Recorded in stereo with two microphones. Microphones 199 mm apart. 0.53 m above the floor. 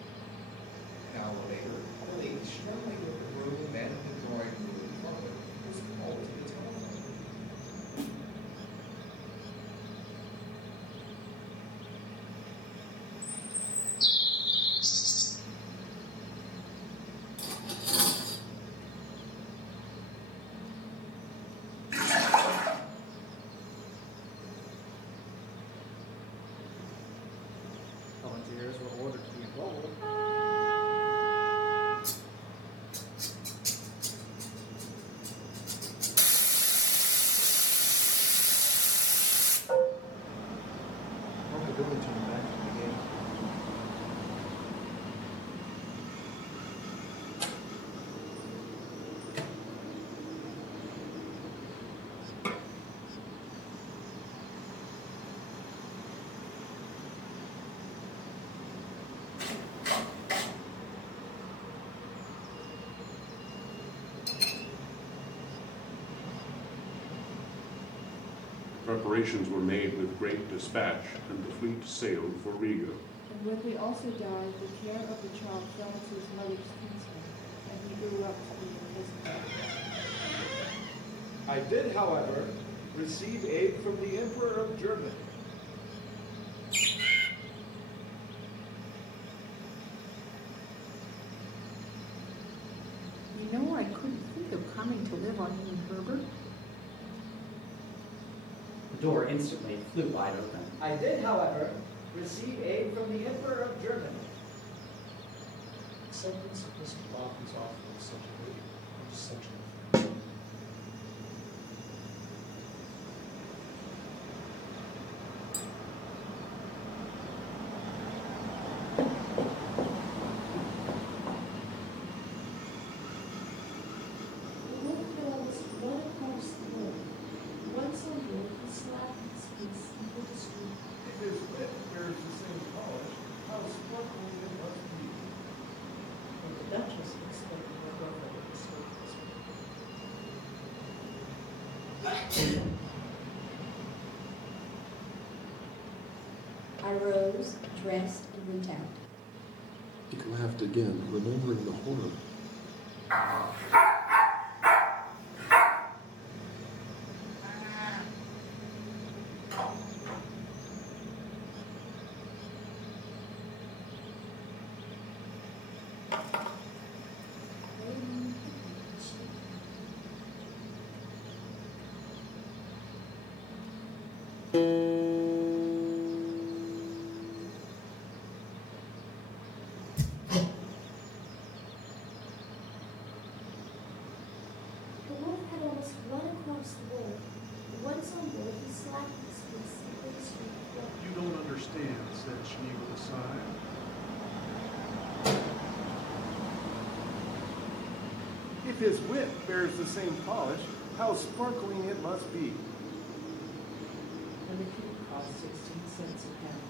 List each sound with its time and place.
1.1 s a man speaking: 50° left (ahead or behind), 2.5 m
8.0 s a snare drum: 40° left (ahead or behind), 2.5 m
13.2 s a bird: 20° left (ahead or behind), 0.6 m
17.4 s cutlery clinking: 5° right (ahead or behind), 3.5 m
21.9 s a splash: 15° right (ahead or behind), 1.2 m
28.2 s a man speaking: 15° left (ahead or behind), 0.8 m
30.0 s a trumpet: 25° right (ahead or behind), 4 m
32.0 s scissors: 15° right (ahead or behind), 4 m
36.2 s frying: 20° right (ahead or behind), 0.6 m
39.7 s dishes clattering: 5° right (ahead or behind), 1.8 m
41.5 s a man speaking: 10° right (ahead or behind), 1.7 m
47.4 s tearing paper: 30° right (ahead or behind), 0.9 m
49.3 s a microwave: 40° right (ahead or behind), 1.4 m
52.5 s a snare drum: 10° left (ahead or behind), 0.9 m
59.4 s chopping: 65° left (ahead or behind), 3 m
64.3 s a bell: 55° left (ahead or behind), 0.6 m
68.7 s a man speaking: centre (ahead or behind), 0.9 m
73.3 s a woman speaking: 35° left (ahead or behind), 0.7 m
79.2 s a squeak: 75° left (ahead or behind), 1.2 m
81.5 s a man speaking: 40° left (ahead or behind), 1.3 m
86.7 s a bird: 45° right (ahead or behind), 0.8 m
93.3 s a woman speaking: 20° right (ahead or behind), 0.9 m
98.9 s a man speaking: 75° left (ahead or behind), 2.5 m
100.8 s a man speaking: 30° right (ahead or behind), 1.7 m
106.0 s a man speaking: 45° right (ahead or behind), 1.9 m
109.9 s a snare drum: 15° right (ahead or behind), 0.5 m
115.5 s tapping: 25° right (ahead or behind), 0.8 m
118.7 s knocking: 20° left (ahead or behind), 1.9 m
124.7 s a woman speaking: 35° right (ahead or behind), 3 m
131.0 s a man speaking: 15° left (ahead or behind), 2.5 m
136.4 s a woman speaking: 45° left (ahead or behind), 1.8 m
142.0 s a sneeze: 35° left (ahead or behind), 2.5 m
146.8 s a woman speaking: 25° left (ahead or behind), 1.4 m
150.1 s a man speaking: 30° right (ahead or behind), 0.9 m
153.1 s a dog barking: 5° right (ahead or behind), 3 m
157.4 s a cat meowing: 20° right (ahead or behind), 1.1 m
159.5 s cutlery clinking: 25° right (ahead or behind), 3.5 m
166.1 s a running tap: 45° left (ahead or behind), 0.9 m
167.8 s a woman speaking: 35° left (ahead or behind), 2 m
174.5 s a guitar: 30° left (ahead or behind), 0.6 m
180.0 s hammering: 50° left (ahead or behind), 2.5 m
185.1 s a woman speaking: 15° right (ahead or behind), 4 m
191.0 s a man speaking: centre (ahead or behind), 1.4 m
195.2 s a door slam: 30° right (ahead or behind), 1.6 m
198.6 s a man speaking: 10° right (ahead or behind), 0.7 m
204.5 s a woman speaking: 30° right (ahead or behind), 1.1 m